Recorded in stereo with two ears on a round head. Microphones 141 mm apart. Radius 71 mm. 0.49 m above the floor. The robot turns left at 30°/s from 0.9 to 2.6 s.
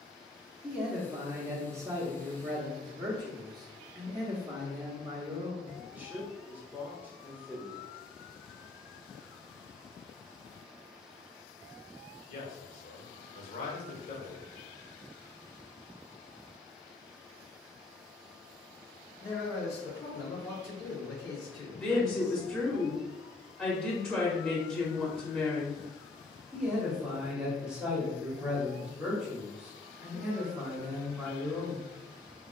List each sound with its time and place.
0.6 s a man speaking: 10° right (ahead or behind), 0.8 m; by 5.7 s 25° right (ahead or behind), 0.8 m
5.9 s a man speaking: 10° right (ahead or behind), 0.7 m
12.3 s a man speaking: 55° left (ahead or behind), 1.1 m
19.2 s a man speaking: 25° left (ahead or behind), 0.9 m
21.7 s a woman speaking: centre (ahead or behind), 0.7 m
26.5 s a man speaking: 5° right (ahead or behind), 0.9 m